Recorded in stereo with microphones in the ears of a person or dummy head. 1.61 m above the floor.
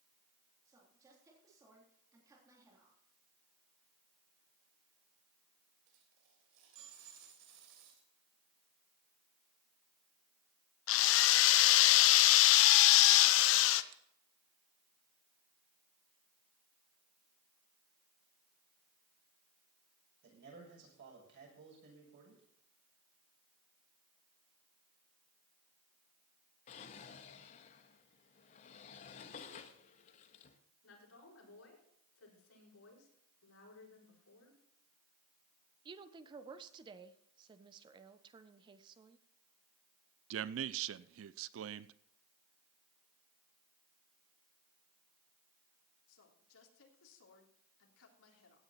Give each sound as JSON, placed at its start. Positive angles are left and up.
{"t": 0.7, "sound": "a woman speaking", "side_deg": -20, "distance_m": 3.5}
{"t": 5.9, "sound": "a dropped coin", "side_deg": -70, "distance_m": 3.0}
{"t": 10.9, "sound": "a drill", "side_deg": 75, "distance_m": 0.9}
{"t": 13.9, "sound": "a finger snap", "side_deg": -75, "distance_m": 1.1}
{"t": 20.2, "sound": "a man speaking", "side_deg": -65, "distance_m": 7.0}
{"t": 26.7, "sound": "a drawer", "side_deg": 45, "distance_m": 1.3}
{"t": 30.8, "sound": "a woman speaking", "side_deg": 80, "distance_m": 7.0}
{"t": 35.9, "sound": "a woman speaking", "side_deg": -25, "distance_m": 1.1}
{"t": 40.3, "sound": "a man speaking", "side_deg": -80, "distance_m": 0.7}
{"t": 46.1, "sound": "a woman speaking", "side_deg": 80, "distance_m": 3.5}